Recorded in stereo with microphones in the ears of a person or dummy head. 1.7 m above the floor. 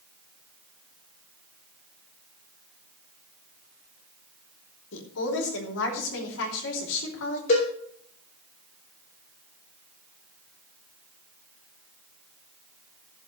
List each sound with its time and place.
4.9 s a woman speaking: 75° left (ahead or behind), 3 m
7.5 s a cowbell: 40° left (ahead or behind), 5 m